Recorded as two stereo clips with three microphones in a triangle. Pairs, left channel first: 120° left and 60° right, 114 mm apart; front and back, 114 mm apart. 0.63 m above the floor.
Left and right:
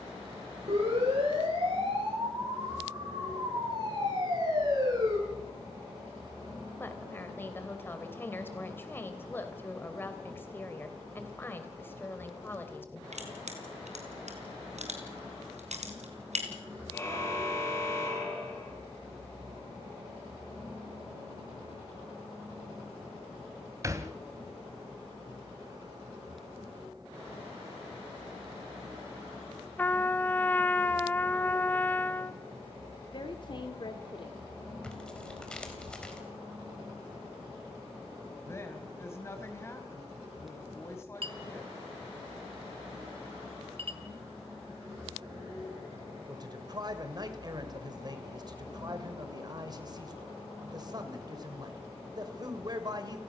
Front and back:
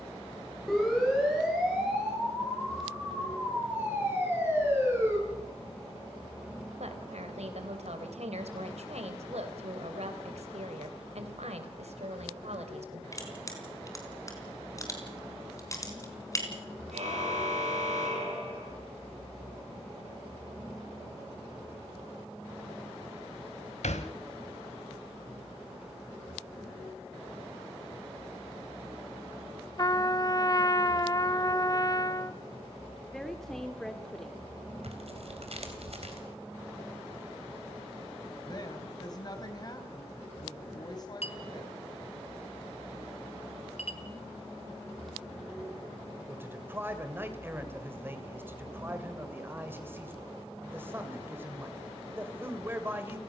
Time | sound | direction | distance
0.7 | a siren | 90° right | 9.5 m
6.8 | a woman speaking | 170° right | 3 m
13.1 | crushing | 60° right | 3.5 m
16.9 | a car horn | 175° right | 9 m
23.8 | a thud | 5° left | 1.6 m
29.8 | a trumpet | 50° left | 1.0 m
33.1 | a woman speaking | 85° left | 2 m
34.8 | tearing paper | 160° right | 3.5 m
38.4 | a woman speaking | 55° left | 3.5 m
41.2 | a clink | 25° right | 1.5 m
46.3 | a man speaking | 110° right | 3 m